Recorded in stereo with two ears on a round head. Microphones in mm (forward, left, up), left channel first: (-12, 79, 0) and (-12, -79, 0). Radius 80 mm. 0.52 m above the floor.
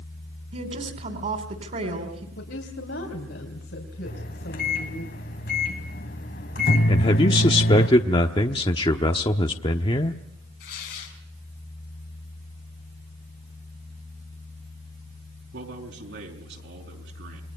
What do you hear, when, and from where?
0.5 s a woman speaking: 45° right (ahead or behind), 3 m
2.4 s a woman speaking: 70° left (ahead or behind), 3.5 m
4.1 s a microwave: 50° left (ahead or behind), 2.5 m
6.9 s a man speaking: 30° left (ahead or behind), 0.9 m
10.6 s tearing paper: 55° left (ahead or behind), 4.5 m
15.5 s a man speaking: 70° right (ahead or behind), 5.5 m